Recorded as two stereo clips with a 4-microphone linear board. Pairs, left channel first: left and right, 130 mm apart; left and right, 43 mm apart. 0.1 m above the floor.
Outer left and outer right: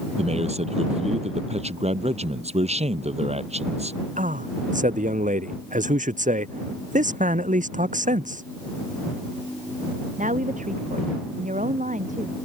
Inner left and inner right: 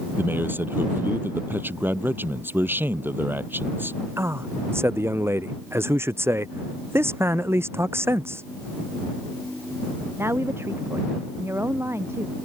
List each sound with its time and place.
0.2 s a man speaking: 55° right (ahead or behind)
4.2 s a man speaking: 75° right (ahead or behind)
10.2 s a woman speaking: 75° right (ahead or behind)